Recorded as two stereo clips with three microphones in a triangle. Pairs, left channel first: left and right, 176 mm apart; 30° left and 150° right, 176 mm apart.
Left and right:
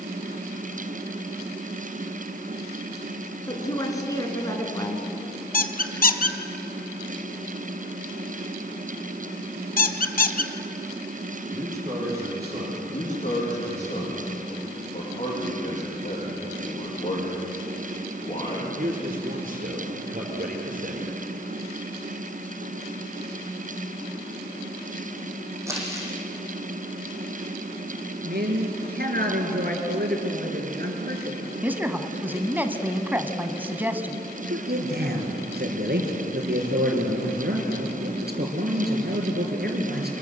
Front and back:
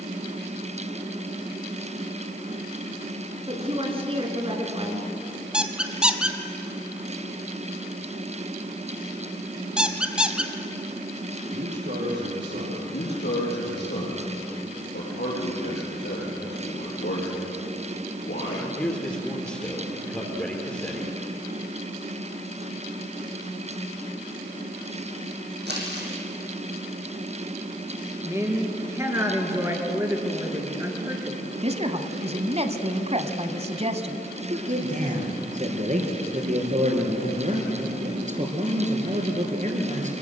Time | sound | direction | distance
3.5 | a woman speaking | 155° left | 3 m
5.5 | a squeak | 125° left | 1.0 m
11.5 | a man speaking | 160° right | 7.5 m
12.9 | a man speaking | 40° left | 7 m
18.8 | a man speaking | 55° right | 4 m
25.7 | crumpling | 165° right | 5.5 m
28.2 | a man speaking | 80° right | 3.5 m
31.6 | a woman speaking | 165° right | 1.3 m
34.5 | a man speaking | 105° right | 4 m